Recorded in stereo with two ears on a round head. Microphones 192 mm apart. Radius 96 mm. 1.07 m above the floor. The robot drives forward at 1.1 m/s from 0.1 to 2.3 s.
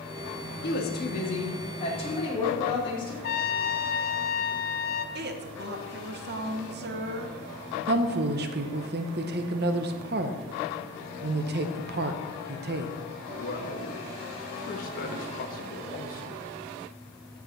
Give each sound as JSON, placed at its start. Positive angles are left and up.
{"t": 0.6, "sound": "a woman speaking", "side_deg": 55, "distance_m": 1.5}
{"t": 3.2, "sound": "a trumpet", "side_deg": 45, "distance_m": 0.6}
{"t": 5.2, "sound": "a woman speaking", "side_deg": -50, "distance_m": 0.9}
{"t": 7.9, "sound": "a woman speaking", "side_deg": -50, "distance_m": 0.8}
{"t": 13.4, "sound": "a man speaking", "side_deg": 45, "distance_m": 1.1}